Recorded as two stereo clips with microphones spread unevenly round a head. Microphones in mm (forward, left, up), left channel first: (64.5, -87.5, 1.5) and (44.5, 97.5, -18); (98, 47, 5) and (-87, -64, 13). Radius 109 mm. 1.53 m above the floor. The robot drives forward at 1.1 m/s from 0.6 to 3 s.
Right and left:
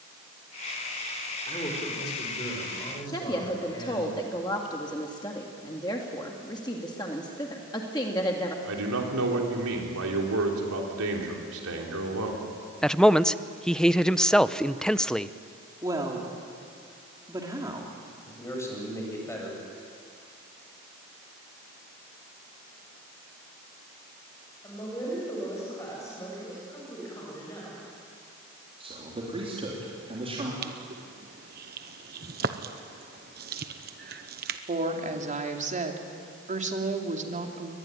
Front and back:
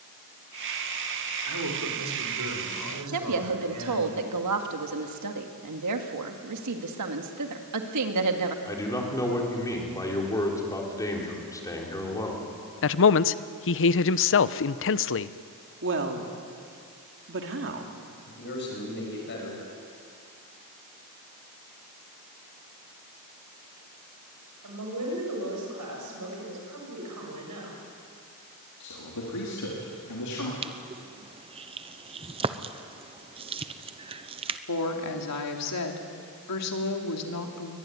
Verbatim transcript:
Champion had been told that Galacta was in the study, and therefore received a summons thither, a thing that had never. I do not know what you mean by your words about the danger of staying here alone. At moments, he hated himself intensely. Well, but how? Yersun made it better. And the women below Celeste know that it's probably common now. So the priesthood and the shrine. For, as I have said, Ursula was not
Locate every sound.
1.5 s a man speaking: 145° right, 4.5 m; by 4.1 s 155° right, 6 m
3.1 s a woman speaking: 155° right, 2 m
8.7 s a man speaking: 105° left, 4 m
12.8 s a man speaking: straight ahead, 0.7 m
15.8 s a woman speaking: 175° left, 2.5 m
18.3 s a man speaking: 10° right, 8 m
24.6 s a woman speaking: 160° right, 7.5 m
28.8 s a man speaking: 35° left, 3.5 m
30.6 s crushing: 145° left, 0.8 m
34.7 s a woman speaking: 45° left, 3 m